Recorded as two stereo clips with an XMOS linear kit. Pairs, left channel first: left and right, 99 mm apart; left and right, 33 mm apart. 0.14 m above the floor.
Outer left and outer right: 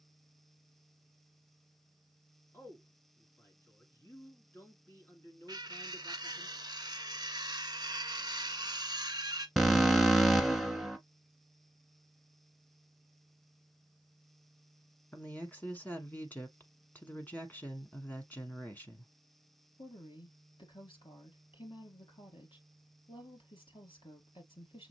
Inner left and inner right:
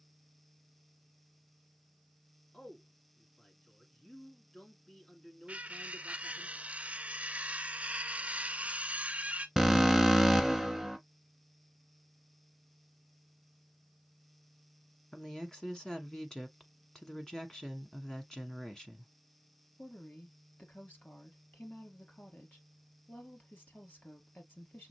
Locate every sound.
2.5 s a man speaking: 30° left (ahead or behind), 1.7 m
5.5 s cutlery clinking: 45° right (ahead or behind), 0.8 m
9.6 s an alarm: centre (ahead or behind), 1.0 m
15.1 s a woman speaking: 20° left (ahead or behind), 1.1 m
19.8 s a woman speaking: 60° left (ahead or behind), 2.5 m